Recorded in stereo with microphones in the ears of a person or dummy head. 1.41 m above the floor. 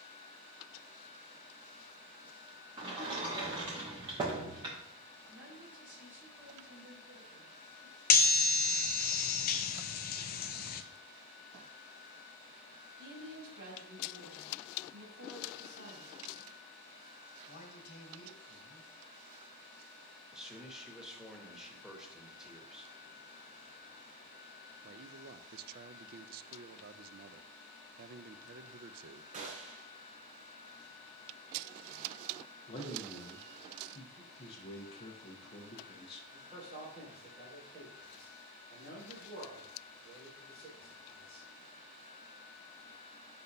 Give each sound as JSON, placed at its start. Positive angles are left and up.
{"t": 2.8, "sound": "a sliding door", "side_deg": -20, "distance_m": 0.8}
{"t": 5.3, "sound": "a woman speaking", "side_deg": -10, "distance_m": 3.5}
{"t": 8.1, "sound": "a chime", "side_deg": 50, "distance_m": 0.5}
{"t": 13.0, "sound": "a woman speaking", "side_deg": -65, "distance_m": 2.5}
{"t": 17.5, "sound": "a man speaking", "side_deg": 50, "distance_m": 1.8}
{"t": 20.3, "sound": "a man speaking", "side_deg": -5, "distance_m": 1.4}
{"t": 24.8, "sound": "a man speaking", "side_deg": -50, "distance_m": 0.5}
{"t": 29.3, "sound": "a gunshot", "side_deg": -40, "distance_m": 0.9}
{"t": 32.7, "sound": "a man speaking", "side_deg": 30, "distance_m": 0.9}
{"t": 36.3, "sound": "a man speaking", "side_deg": -30, "distance_m": 3.5}